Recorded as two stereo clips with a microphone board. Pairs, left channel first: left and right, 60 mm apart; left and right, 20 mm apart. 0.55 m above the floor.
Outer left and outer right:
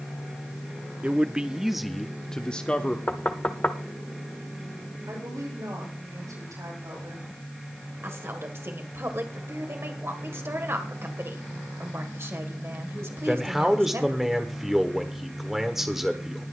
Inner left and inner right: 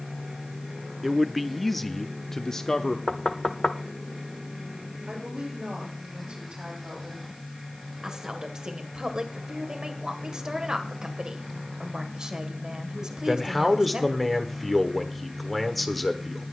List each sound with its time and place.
1.0 s a man speaking: 25° right (ahead or behind), 0.7 m; by 3.0 s 20° left (ahead or behind), 1.1 m
3.1 s knocking: 20° left (ahead or behind), 0.9 m
5.0 s a woman speaking: 70° right (ahead or behind), 9.5 m
8.0 s a woman speaking: 45° right (ahead or behind), 2 m
13.3 s a man speaking: 5° right (ahead or behind), 1.5 m